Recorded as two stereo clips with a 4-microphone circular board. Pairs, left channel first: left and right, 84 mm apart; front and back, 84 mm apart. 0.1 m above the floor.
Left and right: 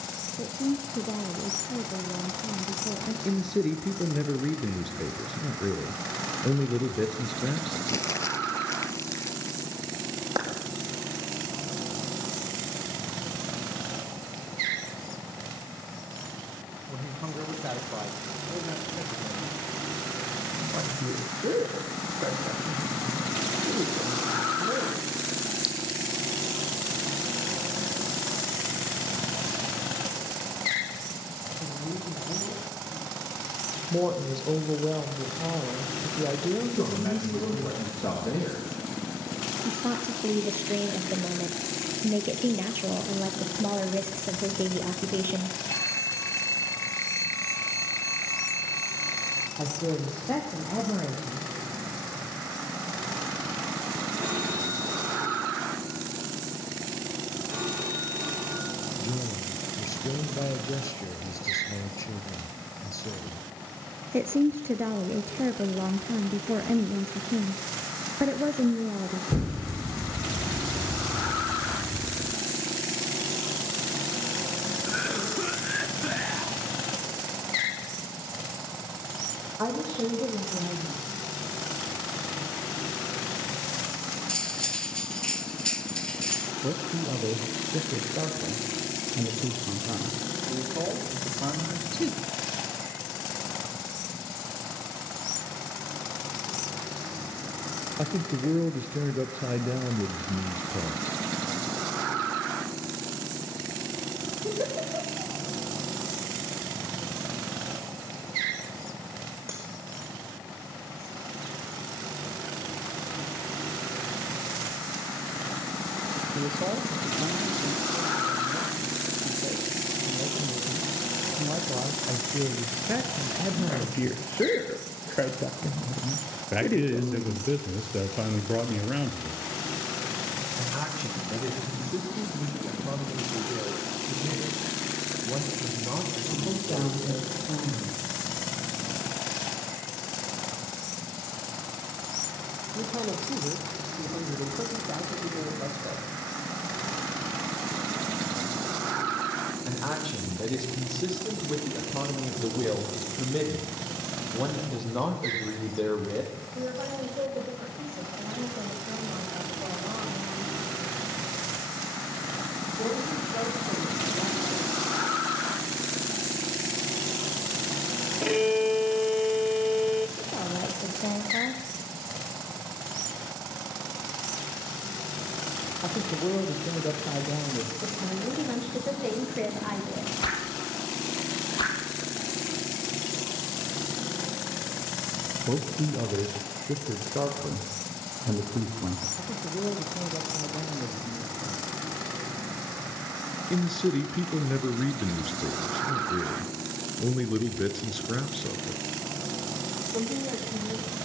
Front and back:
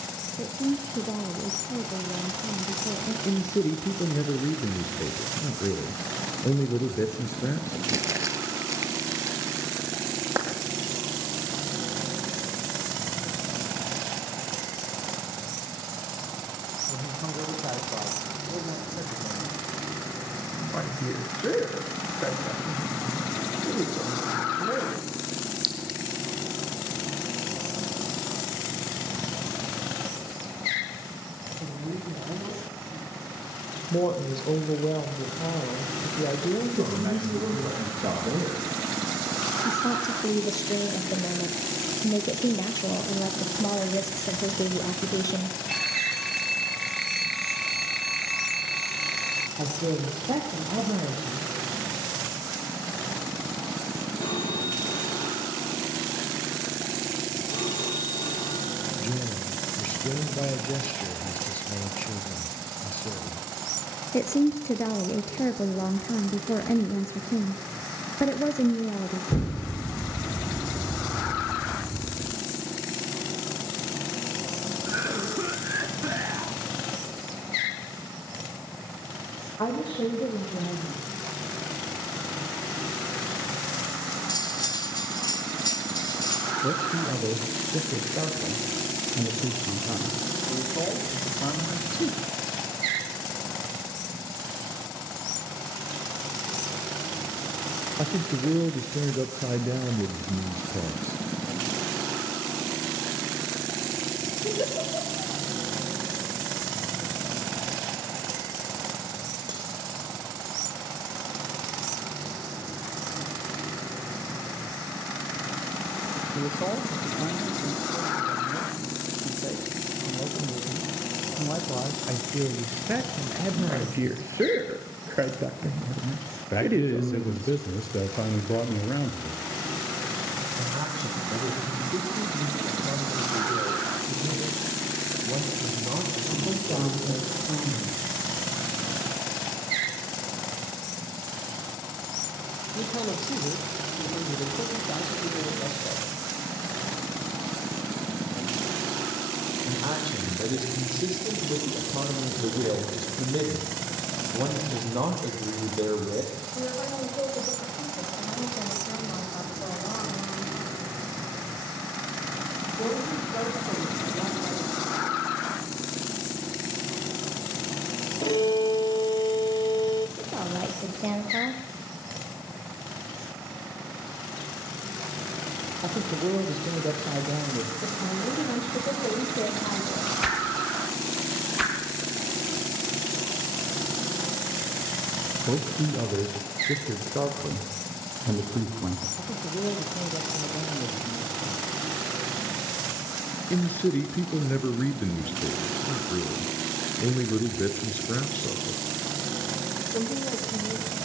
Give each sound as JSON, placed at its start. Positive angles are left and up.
{"t": 0.4, "sound": "a woman speaking", "azimuth_deg": 55, "distance_m": 1.8}
{"t": 3.2, "sound": "a man speaking", "azimuth_deg": -5, "distance_m": 1.4}
{"t": 7.9, "sound": "crumpling", "azimuth_deg": 135, "distance_m": 0.5}
{"t": 10.4, "sound": "a clap", "azimuth_deg": -120, "distance_m": 4.0}
{"t": 16.9, "sound": "a man speaking", "azimuth_deg": -155, "distance_m": 4.5}
{"t": 20.6, "sound": "a man speaking", "azimuth_deg": -70, "distance_m": 4.5}
{"t": 25.6, "sound": "a clink", "azimuth_deg": -170, "distance_m": 3.0}
{"t": 31.6, "sound": "a woman speaking", "azimuth_deg": 135, "distance_m": 7.0}
{"t": 33.9, "sound": "a woman speaking", "azimuth_deg": 0, "distance_m": 4.0}
{"t": 36.7, "sound": "a man speaking", "azimuth_deg": 140, "distance_m": 7.0}
{"t": 39.6, "sound": "a woman speaking", "azimuth_deg": -35, "distance_m": 3.0}
{"t": 45.7, "sound": "a phone ringing", "azimuth_deg": 90, "distance_m": 0.9}
{"t": 49.6, "sound": "a man speaking", "azimuth_deg": 165, "distance_m": 4.0}
{"t": 54.2, "sound": "a phone ringing", "azimuth_deg": -20, "distance_m": 6.5}
{"t": 59.0, "sound": "a man speaking", "azimuth_deg": 65, "distance_m": 1.9}
{"t": 64.1, "sound": "a woman speaking", "azimuth_deg": -40, "distance_m": 1.7}
{"t": 69.3, "sound": "an explosion", "azimuth_deg": -10, "distance_m": 1.8}
{"t": 74.8, "sound": "a cough", "azimuth_deg": 165, "distance_m": 2.0}
{"t": 79.6, "sound": "a woman speaking", "azimuth_deg": -25, "distance_m": 8.0}
{"t": 84.3, "sound": "cutlery clinking", "azimuth_deg": 10, "distance_m": 1.1}
{"t": 86.6, "sound": "a man speaking", "azimuth_deg": -125, "distance_m": 3.5}
{"t": 90.5, "sound": "a man speaking", "azimuth_deg": -45, "distance_m": 8.5}
{"t": 91.9, "sound": "a woman speaking", "azimuth_deg": 10, "distance_m": 1.5}
{"t": 98.0, "sound": "a man speaking", "azimuth_deg": -145, "distance_m": 1.7}
{"t": 104.4, "sound": "a giggle", "azimuth_deg": -40, "distance_m": 6.0}
{"t": 109.5, "sound": "cutlery clinking", "azimuth_deg": -150, "distance_m": 5.0}
{"t": 116.3, "sound": "a man speaking", "azimuth_deg": -55, "distance_m": 3.0}
{"t": 122.1, "sound": "a man speaking", "azimuth_deg": -130, "distance_m": 1.9}
{"t": 123.5, "sound": "a man speaking", "azimuth_deg": 140, "distance_m": 2.5}
{"t": 126.5, "sound": "a man speaking", "azimuth_deg": -15, "distance_m": 2.0}
{"t": 130.6, "sound": "a man speaking", "azimuth_deg": -170, "distance_m": 5.5}
{"t": 136.3, "sound": "a woman speaking", "azimuth_deg": 65, "distance_m": 8.5}
{"t": 142.8, "sound": "a man speaking", "azimuth_deg": -30, "distance_m": 4.0}
{"t": 149.7, "sound": "a man speaking", "azimuth_deg": 175, "distance_m": 5.0}
{"t": 156.6, "sound": "a woman speaking", "azimuth_deg": -55, "distance_m": 7.0}
{"t": 162.8, "sound": "a woman speaking", "azimuth_deg": 60, "distance_m": 10.0}
{"t": 168.2, "sound": "a violin", "azimuth_deg": -5, "distance_m": 0.8}
{"t": 170.2, "sound": "a woman speaking", "azimuth_deg": 115, "distance_m": 3.0}
{"t": 175.8, "sound": "a man speaking", "azimuth_deg": 145, "distance_m": 3.5}
{"t": 177.8, "sound": "a woman speaking", "azimuth_deg": -5, "distance_m": 7.5}
{"t": 180.2, "sound": "a whoosh", "azimuth_deg": 95, "distance_m": 4.0}
{"t": 185.5, "sound": "a man speaking", "azimuth_deg": -130, "distance_m": 3.5}
{"t": 189.2, "sound": "a man speaking", "azimuth_deg": 40, "distance_m": 2.5}
{"t": 193.5, "sound": "a man speaking", "azimuth_deg": 5, "distance_m": 1.6}
{"t": 199.9, "sound": "a woman speaking", "azimuth_deg": -30, "distance_m": 8.0}